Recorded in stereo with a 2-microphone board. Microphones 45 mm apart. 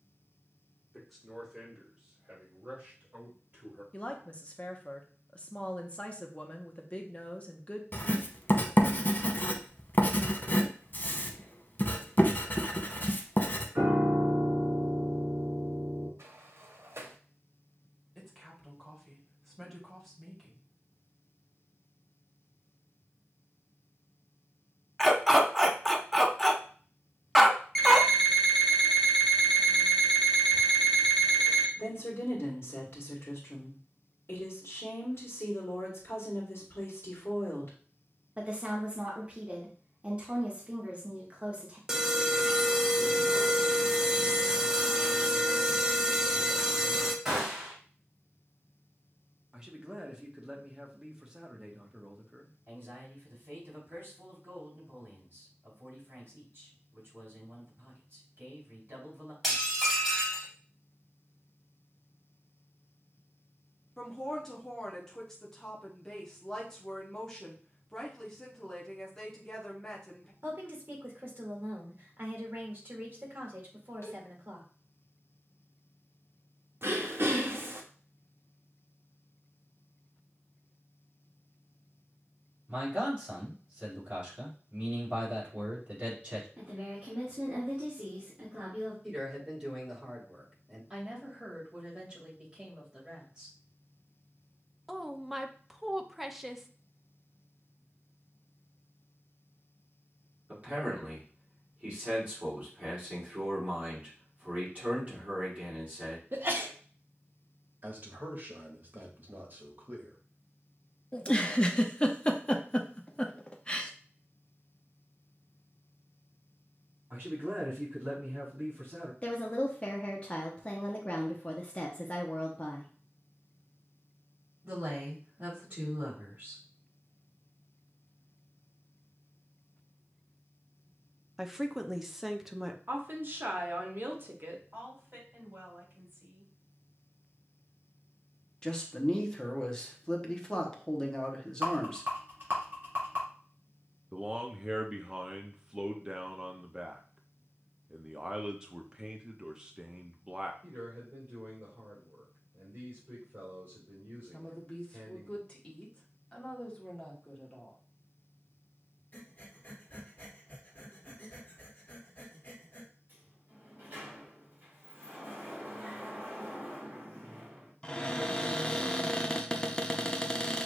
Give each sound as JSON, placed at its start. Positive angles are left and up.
{"t": 0.9, "sound": "a man speaking", "side_deg": 10, "distance_m": 1.9}
{"t": 3.9, "sound": "a woman speaking", "side_deg": 25, "distance_m": 0.8}
{"t": 7.9, "sound": "writing", "side_deg": 45, "distance_m": 0.7}
{"t": 13.8, "sound": "a piano", "side_deg": -55, "distance_m": 3.5}
{"t": 16.2, "sound": "a sliding door", "side_deg": -70, "distance_m": 0.8}
{"t": 18.1, "sound": "a woman speaking", "side_deg": 5, "distance_m": 2.0}
{"t": 25.0, "sound": "a dog barking", "side_deg": 0, "distance_m": 0.6}
{"t": 27.8, "sound": "an alarm clock", "side_deg": 0, "distance_m": 1.7}
{"t": 31.8, "sound": "a woman speaking", "side_deg": 65, "distance_m": 1.7}
{"t": 38.4, "sound": "a woman speaking", "side_deg": -30, "distance_m": 1.1}
{"t": 41.9, "sound": "an alarm", "side_deg": -10, "distance_m": 0.6}
{"t": 47.2, "sound": "a gunshot", "side_deg": -15, "distance_m": 3.0}
{"t": 49.5, "sound": "a man speaking", "side_deg": -15, "distance_m": 1.0}
{"t": 52.7, "sound": "a man speaking", "side_deg": -55, "distance_m": 3.0}
{"t": 59.4, "sound": "dishes clattering", "side_deg": 0, "distance_m": 1.8}
{"t": 64.0, "sound": "a woman speaking", "side_deg": 10, "distance_m": 0.9}
{"t": 70.4, "sound": "a woman speaking", "side_deg": -50, "distance_m": 2.0}
{"t": 74.0, "sound": "a cowbell", "side_deg": 70, "distance_m": 1.5}
{"t": 76.8, "sound": "throat clearing", "side_deg": -60, "distance_m": 0.8}
{"t": 82.7, "sound": "a man speaking", "side_deg": -30, "distance_m": 3.5}
{"t": 86.6, "sound": "a woman speaking", "side_deg": -25, "distance_m": 2.0}
{"t": 89.0, "sound": "a man speaking", "side_deg": -10, "distance_m": 2.5}
{"t": 90.9, "sound": "a woman speaking", "side_deg": -20, "distance_m": 2.5}
{"t": 94.9, "sound": "a woman speaking", "side_deg": -5, "distance_m": 0.5}
{"t": 100.5, "sound": "a man speaking", "side_deg": -35, "distance_m": 2.5}
{"t": 106.3, "sound": "a sneeze", "side_deg": -50, "distance_m": 1.0}
{"t": 107.8, "sound": "a man speaking", "side_deg": -45, "distance_m": 1.4}
{"t": 111.1, "sound": "a giggle", "side_deg": 20, "distance_m": 0.6}
{"t": 117.1, "sound": "a man speaking", "side_deg": -55, "distance_m": 3.5}
{"t": 119.2, "sound": "a woman speaking", "side_deg": 25, "distance_m": 0.7}
{"t": 124.6, "sound": "a woman speaking", "side_deg": -40, "distance_m": 3.5}
{"t": 131.4, "sound": "a woman speaking", "side_deg": -5, "distance_m": 0.5}
{"t": 132.9, "sound": "a woman speaking", "side_deg": -50, "distance_m": 1.1}
{"t": 134.7, "sound": "a woman speaking", "side_deg": -45, "distance_m": 3.5}
{"t": 138.6, "sound": "a man speaking", "side_deg": 15, "distance_m": 1.0}
{"t": 141.6, "sound": "a rattle", "side_deg": -45, "distance_m": 2.0}
{"t": 144.1, "sound": "a man speaking", "side_deg": -15, "distance_m": 0.5}
{"t": 150.6, "sound": "a man speaking", "side_deg": -40, "distance_m": 3.5}
{"t": 154.3, "sound": "a woman speaking", "side_deg": 20, "distance_m": 1.4}
{"t": 159.1, "sound": "breathing", "side_deg": 35, "distance_m": 1.8}
{"t": 163.1, "sound": "a sliding door", "side_deg": -45, "distance_m": 2.0}
{"t": 167.8, "sound": "a cupboard door", "side_deg": 20, "distance_m": 0.6}